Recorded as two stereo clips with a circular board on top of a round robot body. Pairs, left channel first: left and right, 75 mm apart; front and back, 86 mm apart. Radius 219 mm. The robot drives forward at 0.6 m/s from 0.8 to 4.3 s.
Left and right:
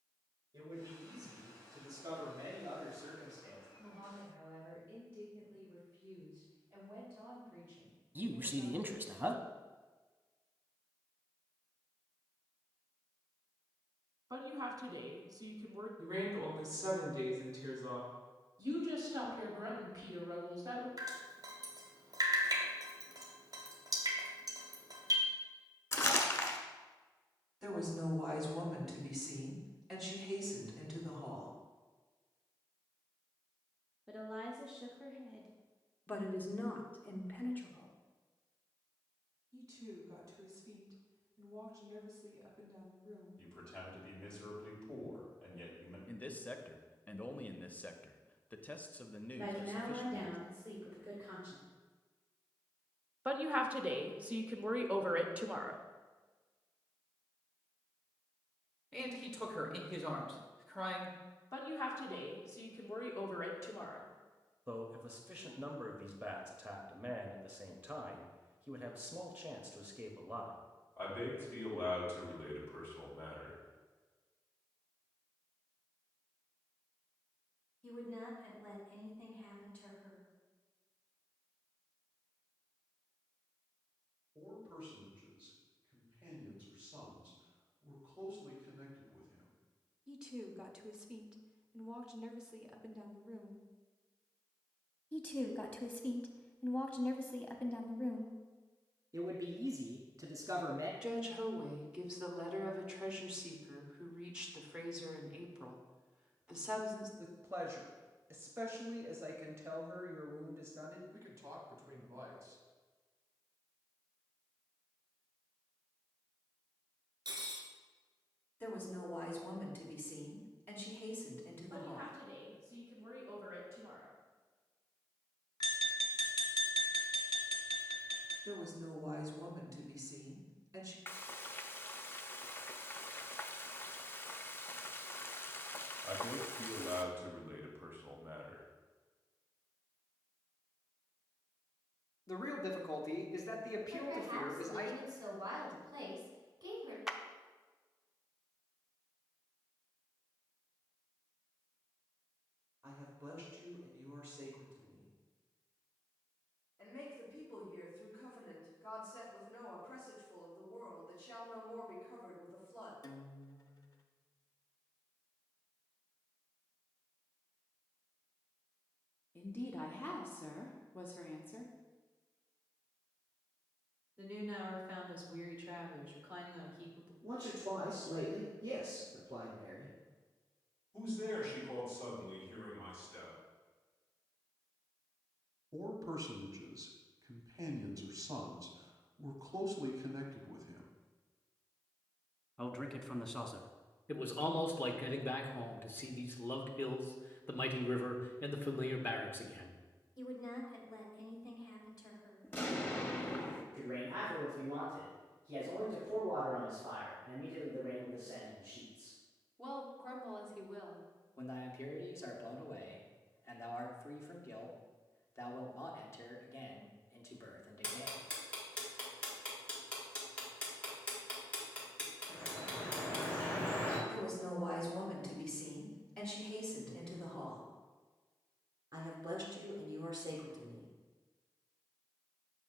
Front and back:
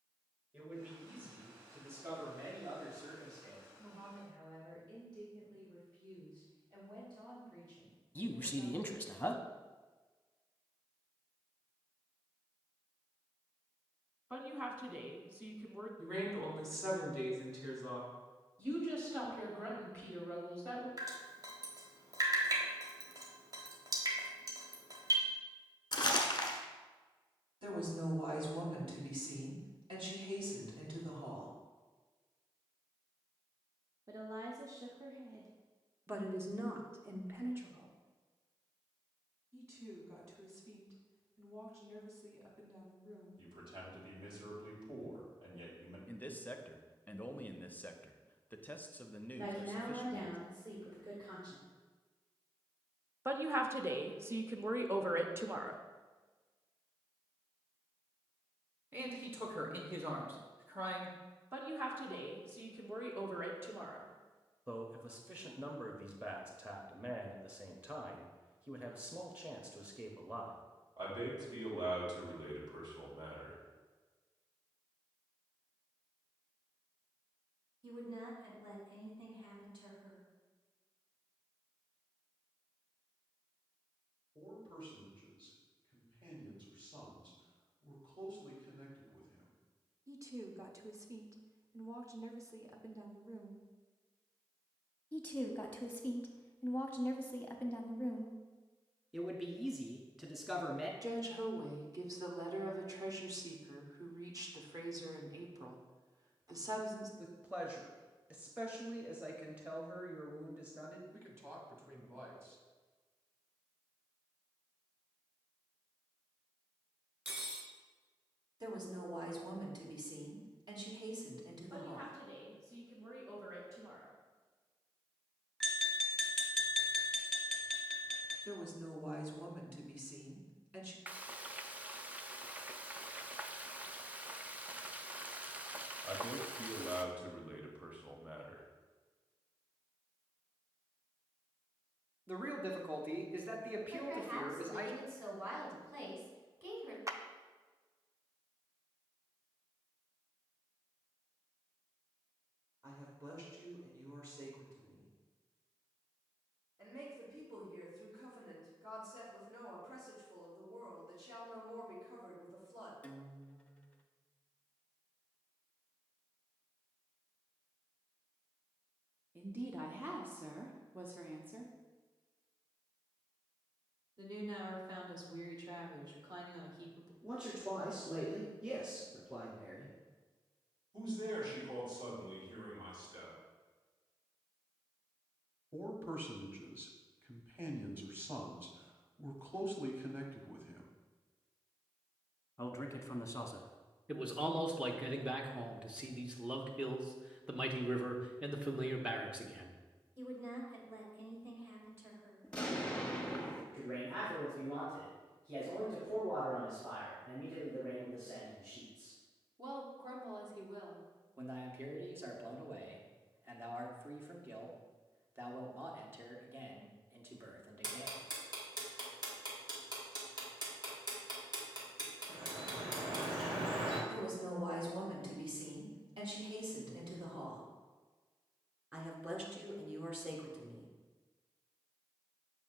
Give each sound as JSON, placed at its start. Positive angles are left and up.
{"t": 0.5, "sound": "a man speaking", "azimuth_deg": -110, "distance_m": 2.5}
{"t": 3.8, "sound": "a woman speaking", "azimuth_deg": -145, "distance_m": 2.5}
{"t": 8.2, "sound": "a man speaking", "azimuth_deg": -50, "distance_m": 0.8}
{"t": 14.3, "sound": "a woman speaking", "azimuth_deg": -110, "distance_m": 1.3}
{"t": 16.0, "sound": "a woman speaking", "azimuth_deg": -130, "distance_m": 2.5}
{"t": 18.6, "sound": "a woman speaking", "azimuth_deg": -130, "distance_m": 1.7}
{"t": 21.0, "sound": "dripping", "azimuth_deg": -130, "distance_m": 0.7}
{"t": 25.9, "sound": "crumpling", "azimuth_deg": 40, "distance_m": 1.0}
{"t": 27.6, "sound": "a woman speaking", "azimuth_deg": -175, "distance_m": 2.5}
{"t": 34.1, "sound": "a woman speaking", "azimuth_deg": -165, "distance_m": 1.1}
{"t": 36.1, "sound": "a woman speaking", "azimuth_deg": 140, "distance_m": 1.3}
{"t": 39.5, "sound": "a woman speaking", "azimuth_deg": -125, "distance_m": 2.5}
{"t": 43.4, "sound": "a man speaking", "azimuth_deg": 170, "distance_m": 3.0}
{"t": 46.1, "sound": "a man speaking", "azimuth_deg": 45, "distance_m": 0.8}
{"t": 49.4, "sound": "a woman speaking", "azimuth_deg": -150, "distance_m": 1.9}
{"t": 53.2, "sound": "a woman speaking", "azimuth_deg": -145, "distance_m": 0.9}
{"t": 58.9, "sound": "a man speaking", "azimuth_deg": 170, "distance_m": 1.3}
{"t": 61.5, "sound": "a woman speaking", "azimuth_deg": 125, "distance_m": 1.7}
{"t": 64.7, "sound": "a man speaking", "azimuth_deg": -130, "distance_m": 1.1}
{"t": 71.0, "sound": "a man speaking", "azimuth_deg": 150, "distance_m": 2.5}
{"t": 77.8, "sound": "a woman speaking", "azimuth_deg": 160, "distance_m": 3.0}
{"t": 84.3, "sound": "a man speaking", "azimuth_deg": -155, "distance_m": 3.0}
{"t": 90.1, "sound": "a woman speaking", "azimuth_deg": -165, "distance_m": 1.1}
{"t": 95.1, "sound": "a woman speaking", "azimuth_deg": 50, "distance_m": 1.2}
{"t": 99.1, "sound": "a man speaking", "azimuth_deg": -95, "distance_m": 1.1}
{"t": 101.0, "sound": "a woman speaking", "azimuth_deg": -165, "distance_m": 1.5}
{"t": 107.2, "sound": "a woman speaking", "azimuth_deg": -120, "distance_m": 1.0}
{"t": 111.1, "sound": "a man speaking", "azimuth_deg": -130, "distance_m": 2.0}
{"t": 117.2, "sound": "cutlery clinking", "azimuth_deg": -110, "distance_m": 1.6}
{"t": 118.6, "sound": "a woman speaking", "azimuth_deg": 150, "distance_m": 1.9}
{"t": 121.7, "sound": "a woman speaking", "azimuth_deg": -135, "distance_m": 2.5}
{"t": 125.6, "sound": "tapping", "azimuth_deg": 85, "distance_m": 1.4}
{"t": 128.4, "sound": "a woman speaking", "azimuth_deg": -115, "distance_m": 2.0}
{"t": 131.1, "sound": "frying", "azimuth_deg": 120, "distance_m": 0.7}
{"t": 136.0, "sound": "a man speaking", "azimuth_deg": -120, "distance_m": 1.1}
{"t": 142.3, "sound": "a man speaking", "azimuth_deg": 115, "distance_m": 1.2}
{"t": 143.9, "sound": "a woman speaking", "azimuth_deg": -120, "distance_m": 2.0}
{"t": 147.1, "sound": "a clap", "azimuth_deg": -170, "distance_m": 0.7}
{"t": 152.8, "sound": "a woman speaking", "azimuth_deg": -145, "distance_m": 1.7}
{"t": 156.8, "sound": "a woman speaking", "azimuth_deg": 140, "distance_m": 1.8}
{"t": 163.0, "sound": "a guitar", "azimuth_deg": 70, "distance_m": 0.8}
{"t": 169.3, "sound": "a woman speaking", "azimuth_deg": 130, "distance_m": 0.9}
{"t": 174.2, "sound": "a woman speaking", "azimuth_deg": -155, "distance_m": 1.7}
{"t": 177.2, "sound": "a man speaking", "azimuth_deg": -110, "distance_m": 2.5}
{"t": 180.9, "sound": "a man speaking", "azimuth_deg": 145, "distance_m": 3.0}
{"t": 185.7, "sound": "a man speaking", "azimuth_deg": -120, "distance_m": 1.4}
{"t": 192.6, "sound": "a man speaking", "azimuth_deg": 15, "distance_m": 1.0}
{"t": 194.1, "sound": "a man speaking", "azimuth_deg": 115, "distance_m": 1.0}
{"t": 200.2, "sound": "a woman speaking", "azimuth_deg": 120, "distance_m": 2.0}
{"t": 202.4, "sound": "an explosion", "azimuth_deg": 60, "distance_m": 1.2}
{"t": 203.7, "sound": "a man speaking", "azimuth_deg": -130, "distance_m": 2.5}
{"t": 209.6, "sound": "a woman speaking", "azimuth_deg": 170, "distance_m": 1.8}
{"t": 211.4, "sound": "a man speaking", "azimuth_deg": 125, "distance_m": 1.4}
{"t": 217.8, "sound": "ticking", "azimuth_deg": 160, "distance_m": 1.9}
{"t": 222.3, "sound": "dripping", "azimuth_deg": 155, "distance_m": 1.6}
{"t": 224.1, "sound": "a woman speaking", "azimuth_deg": 170, "distance_m": 3.0}
{"t": 228.9, "sound": "a woman speaking", "azimuth_deg": -115, "distance_m": 2.0}